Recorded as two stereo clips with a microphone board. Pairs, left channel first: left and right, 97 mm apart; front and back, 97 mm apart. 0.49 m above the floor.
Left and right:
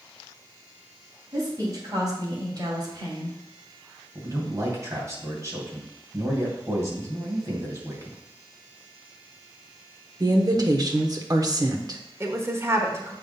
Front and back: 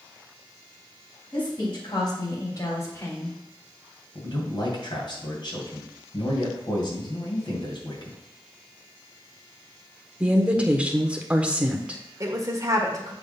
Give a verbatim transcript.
This speech caused me a jealous pang. But we don't like traps lured children, nor yet poisons, nor anything that is wicked. The invitations are sent. It was his habit to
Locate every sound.
1.3 s a woman speaking: 35° right, 3.5 m; by 3.4 s 65° right, 1.7 m
4.2 s a man speaking: 35° right, 2.5 m
10.2 s a woman speaking: 110° right, 1.0 m
12.2 s a woman speaking: 140° right, 1.4 m